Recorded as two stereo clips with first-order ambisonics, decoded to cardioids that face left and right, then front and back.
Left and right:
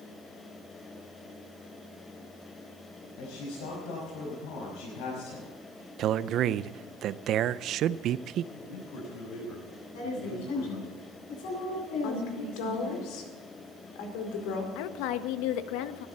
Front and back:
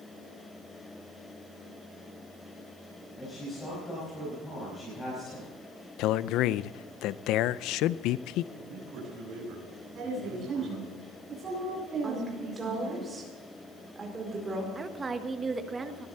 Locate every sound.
3.2 s a man speaking: 80° left, 6 m
6.0 s a man speaking: 40° right, 0.5 m
8.5 s a man speaking: 125° left, 9.5 m
9.9 s a woman speaking: 110° left, 9 m
12.0 s a woman speaking: 105° left, 4.5 m
14.8 s a woman speaking: 105° left, 1.2 m